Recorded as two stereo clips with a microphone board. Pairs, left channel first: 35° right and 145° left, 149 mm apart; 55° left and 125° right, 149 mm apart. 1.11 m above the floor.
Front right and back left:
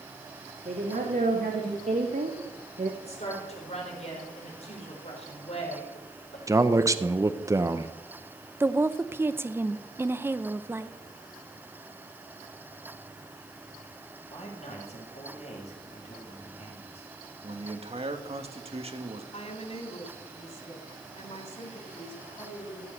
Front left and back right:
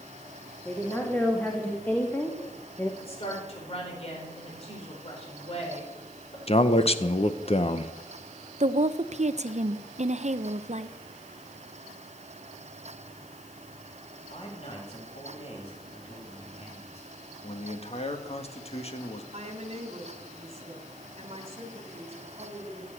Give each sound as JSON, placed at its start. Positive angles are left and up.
{"t": 0.7, "sound": "a woman speaking", "azimuth_deg": 135, "distance_m": 2.5}
{"t": 3.0, "sound": "a woman speaking", "azimuth_deg": 10, "distance_m": 4.5}
{"t": 6.5, "sound": "a man speaking", "azimuth_deg": 85, "distance_m": 0.7}
{"t": 8.6, "sound": "a woman speaking", "azimuth_deg": -145, "distance_m": 0.6}
{"t": 14.3, "sound": "a man speaking", "azimuth_deg": 10, "distance_m": 6.0}
{"t": 17.4, "sound": "a man speaking", "azimuth_deg": 100, "distance_m": 1.6}
{"t": 19.3, "sound": "a woman speaking", "azimuth_deg": -75, "distance_m": 3.0}